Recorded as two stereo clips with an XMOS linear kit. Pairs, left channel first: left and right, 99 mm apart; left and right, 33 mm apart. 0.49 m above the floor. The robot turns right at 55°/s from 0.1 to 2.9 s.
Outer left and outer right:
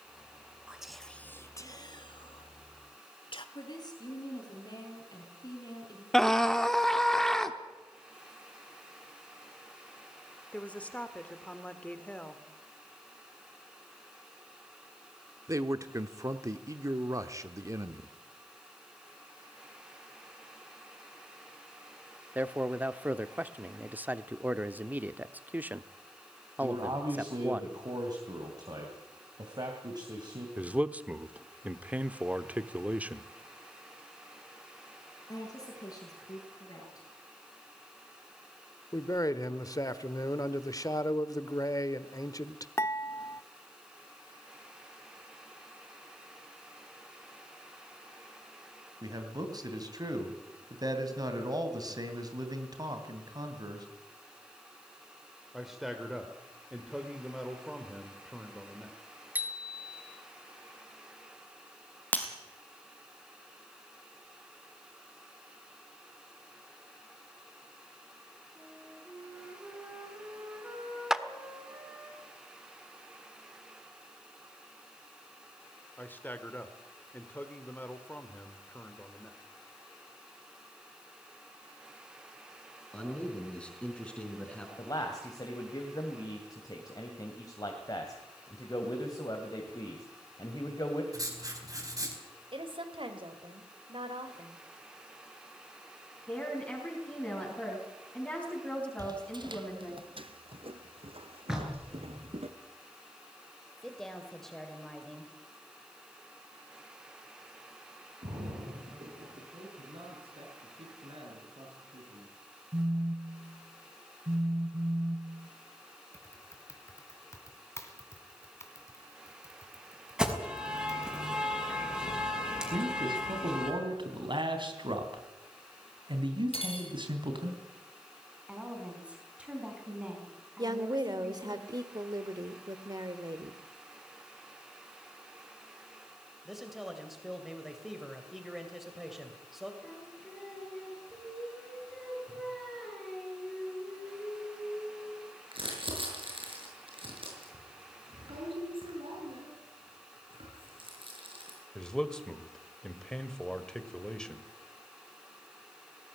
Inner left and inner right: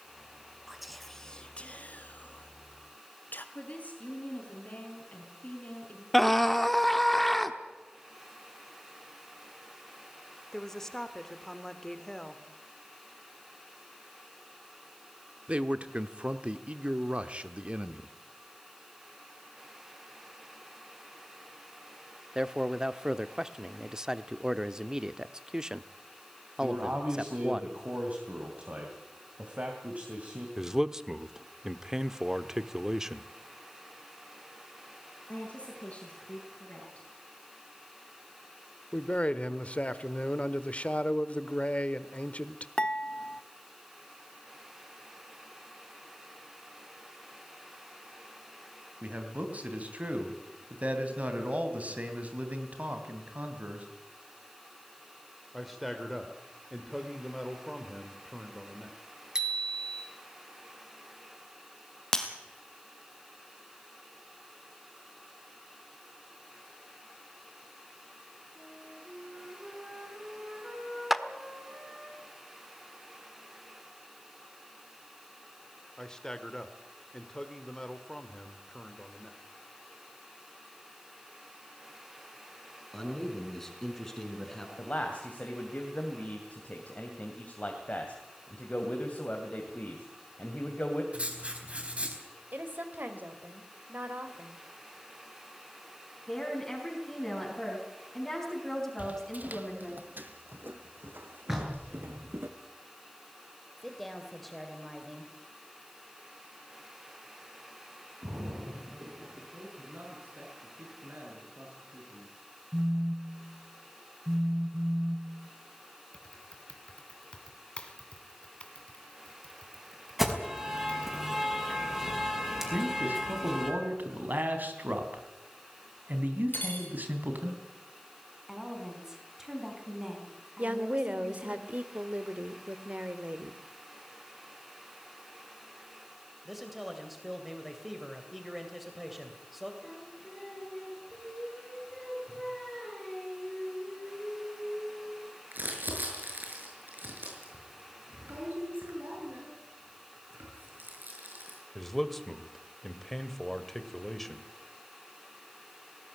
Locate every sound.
0.7 s whispering: 15° right, 1.8 m; by 3.5 s 110° left, 1.8 m
3.5 s a woman speaking: 45° left (ahead or behind), 5.5 m
6.1 s a scream: 5° left (ahead or behind), 1.0 m
10.5 s a woman speaking: 15° left (ahead or behind), 1.7 m
15.5 s a man speaking: 35° right (ahead or behind), 0.9 m
22.4 s a man speaking: 15° right (ahead or behind), 0.7 m
26.6 s a man speaking: 45° right (ahead or behind), 3 m
30.6 s a man speaking: 15° right (ahead or behind), 1.0 m
35.3 s a woman speaking: 40° left (ahead or behind), 7 m
38.9 s a man speaking: 40° left (ahead or behind), 1.1 m
42.8 s dishes clattering: 30° left (ahead or behind), 0.5 m
49.0 s a man speaking: 40° right (ahead or behind), 3 m
55.5 s a man speaking: 5° right (ahead or behind), 1.9 m
59.4 s a bicycle bell: 20° right (ahead or behind), 3 m
62.1 s breaking glass: 15° left (ahead or behind), 3 m
68.5 s a flute: 15° right (ahead or behind), 6 m
71.1 s a clap: 5° right (ahead or behind), 1.2 m
76.0 s a man speaking: 20° left (ahead or behind), 1.8 m
82.9 s a man speaking: 10° left (ahead or behind), 4.5 m
84.8 s a man speaking: 40° left (ahead or behind), 2.5 m
91.1 s writing: 35° right (ahead or behind), 4 m
92.5 s a woman speaking: 60° right (ahead or behind), 2.5 m
96.3 s a woman speaking: 15° left (ahead or behind), 4.5 m
99.0 s footsteps: 40° right (ahead or behind), 0.9 m; by 102.5 s 80° right, 2.5 m
101.5 s knocking: 5° right (ahead or behind), 7.5 m
103.8 s a woman speaking: 5° left (ahead or behind), 2.0 m
108.2 s a splash: 70° right (ahead or behind), 7 m
109.5 s a man speaking: 80° right, 7.5 m
112.7 s a phone buzzing: 30° right (ahead or behind), 0.6 m
116.1 s typing on a keyboard: 30° left (ahead or behind), 2 m
120.2 s an alarm: 10° right (ahead or behind), 5 m
122.7 s a man speaking: 55° right (ahead or behind), 3.5 m
126.5 s cutlery clinking: 70° left (ahead or behind), 5 m
128.5 s a woman speaking: 10° right (ahead or behind), 4.5 m
130.6 s a woman speaking: 40° right (ahead or behind), 1.6 m
136.4 s a man speaking: 5° right (ahead or behind), 2.5 m
139.8 s singing: centre (ahead or behind), 6 m
145.5 s crumpling: 65° right (ahead or behind), 7 m
151.8 s a man speaking: 10° left (ahead or behind), 1.8 m